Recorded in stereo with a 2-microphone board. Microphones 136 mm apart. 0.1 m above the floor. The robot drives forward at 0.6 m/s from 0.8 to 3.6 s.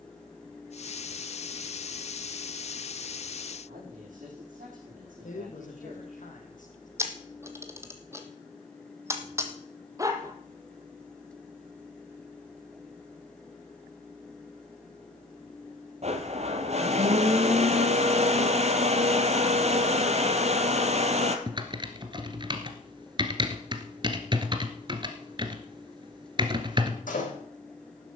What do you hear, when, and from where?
3.6 s a man speaking: 75° right (ahead or behind), 7 m
5.2 s a man speaking: 70° left (ahead or behind), 3.5 m
7.0 s a camera shutter: 20° right (ahead or behind), 1.4 m
10.0 s a dog barking: 25° right (ahead or behind), 1.5 m
16.0 s a blender: 55° right (ahead or behind), 1.2 m
21.5 s typing on a keyboard: 35° right (ahead or behind), 1.3 m
27.1 s a door slam: 70° left (ahead or behind), 4 m